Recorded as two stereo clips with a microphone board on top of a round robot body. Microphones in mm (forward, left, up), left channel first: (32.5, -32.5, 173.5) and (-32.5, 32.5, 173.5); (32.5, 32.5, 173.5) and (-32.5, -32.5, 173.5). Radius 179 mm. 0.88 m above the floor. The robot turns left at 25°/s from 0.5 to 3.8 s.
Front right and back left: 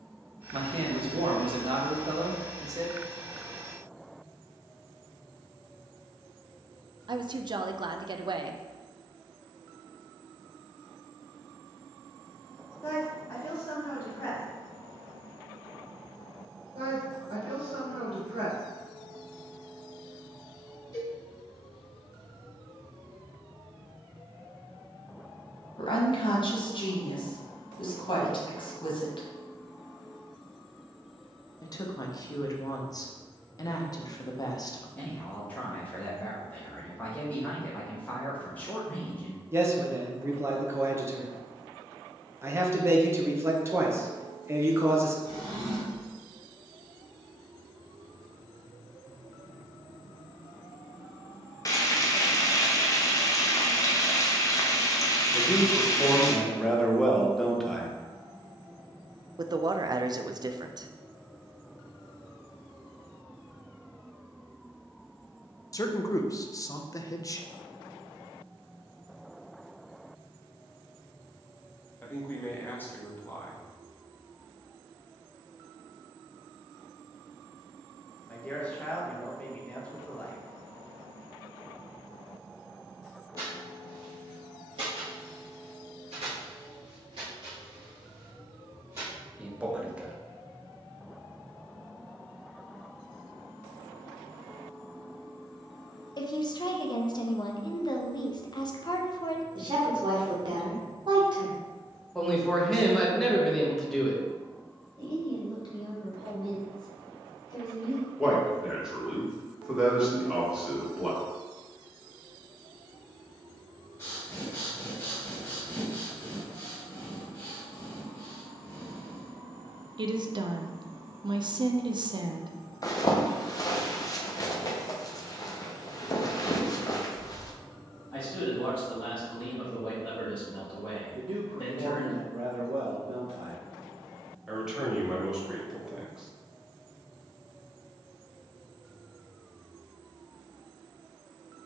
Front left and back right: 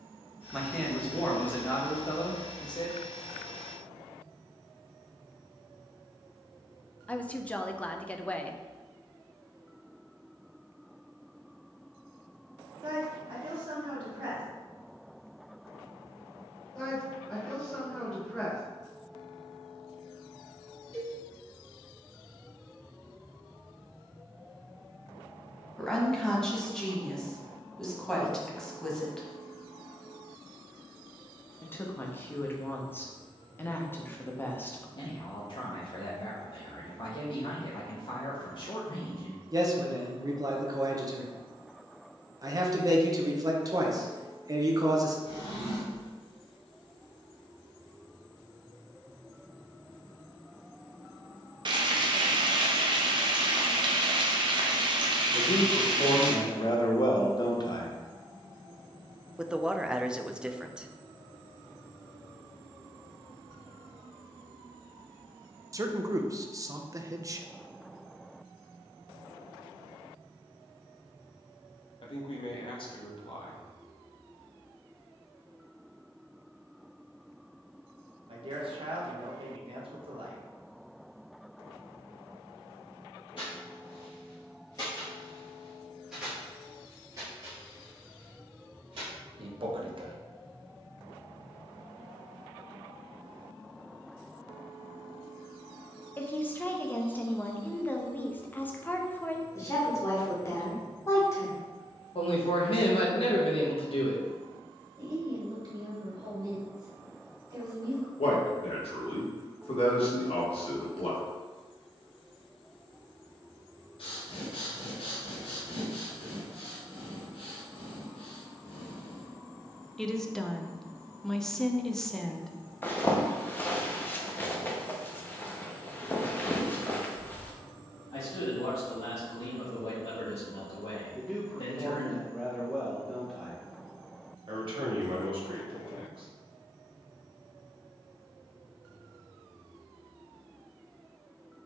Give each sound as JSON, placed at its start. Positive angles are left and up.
{"t": 0.5, "sound": "a man speaking", "azimuth_deg": 140, "distance_m": 1.1}
{"t": 7.1, "sound": "a woman speaking", "azimuth_deg": 120, "distance_m": 0.5}
{"t": 12.8, "sound": "a woman speaking", "azimuth_deg": -95, "distance_m": 1.6}
{"t": 16.8, "sound": "a woman speaking", "azimuth_deg": 120, "distance_m": 1.5}
{"t": 20.9, "sound": "a cowbell", "azimuth_deg": 15, "distance_m": 1.8}
{"t": 25.8, "sound": "a woman speaking", "azimuth_deg": -40, "distance_m": 1.4}
{"t": 31.6, "sound": "a woman speaking", "azimuth_deg": -15, "distance_m": 1.0}
{"t": 35.0, "sound": "a man speaking", "azimuth_deg": 25, "distance_m": 1.1}
{"t": 39.5, "sound": "a man speaking", "azimuth_deg": -170, "distance_m": 1.0}
{"t": 45.2, "sound": "a drawer", "azimuth_deg": 10, "distance_m": 1.2}
{"t": 51.6, "sound": "frying", "azimuth_deg": -100, "distance_m": 0.7}
{"t": 55.3, "sound": "a man speaking", "azimuth_deg": 40, "distance_m": 1.0}
{"t": 59.4, "sound": "a man speaking", "azimuth_deg": 150, "distance_m": 0.5}
{"t": 65.7, "sound": "a man speaking", "azimuth_deg": -90, "distance_m": 0.6}
{"t": 72.0, "sound": "a man speaking", "azimuth_deg": 25, "distance_m": 1.2}
{"t": 78.3, "sound": "a man speaking", "azimuth_deg": -120, "distance_m": 1.2}
{"t": 83.4, "sound": "footsteps", "azimuth_deg": 80, "distance_m": 1.9}
{"t": 89.4, "sound": "a man speaking", "azimuth_deg": -150, "distance_m": 1.0}
{"t": 96.2, "sound": "a woman speaking", "azimuth_deg": -20, "distance_m": 0.8}
{"t": 99.5, "sound": "a woman speaking", "azimuth_deg": 100, "distance_m": 1.7}
{"t": 102.2, "sound": "a man speaking", "azimuth_deg": 40, "distance_m": 1.2}
{"t": 105.0, "sound": "a woman speaking", "azimuth_deg": -90, "distance_m": 1.8}
{"t": 108.2, "sound": "a man speaking", "azimuth_deg": 55, "distance_m": 1.6}
{"t": 114.0, "sound": "breathing", "azimuth_deg": 25, "distance_m": 2.0}
{"t": 120.0, "sound": "a woman speaking", "azimuth_deg": 130, "distance_m": 0.6}
{"t": 122.8, "sound": "a zipper", "azimuth_deg": -15, "distance_m": 0.9}
{"t": 128.1, "sound": "a man speaking", "azimuth_deg": 20, "distance_m": 1.2}
{"t": 131.1, "sound": "a man speaking", "azimuth_deg": 135, "distance_m": 0.9}
{"t": 134.5, "sound": "a man speaking", "azimuth_deg": -140, "distance_m": 1.8}